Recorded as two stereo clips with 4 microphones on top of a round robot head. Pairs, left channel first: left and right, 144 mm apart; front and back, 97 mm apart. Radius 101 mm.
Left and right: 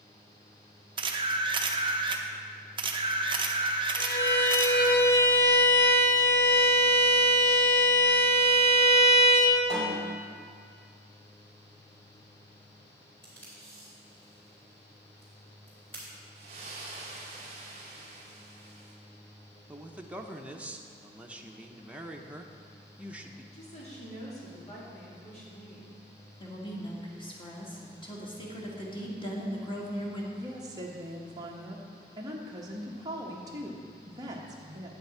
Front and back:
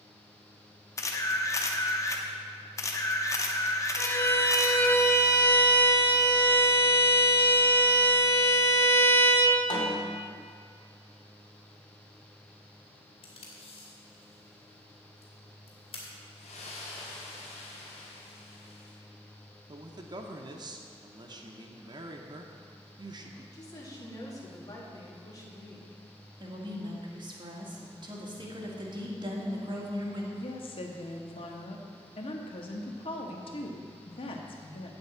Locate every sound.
1.0 s a camera shutter: 50° right, 0.7 m
4.0 s a violin: 60° left, 1.3 m
9.7 s a snare drum: 40° left, 2.5 m
13.2 s tape being pulled: 10° left, 2.5 m
16.4 s a splash: 35° right, 1.0 m
19.7 s a man speaking: 170° right, 0.8 m
23.5 s a woman speaking: 50° left, 2.5 m
26.4 s a woman speaking: 145° left, 2 m
30.3 s a woman speaking: 25° right, 1.1 m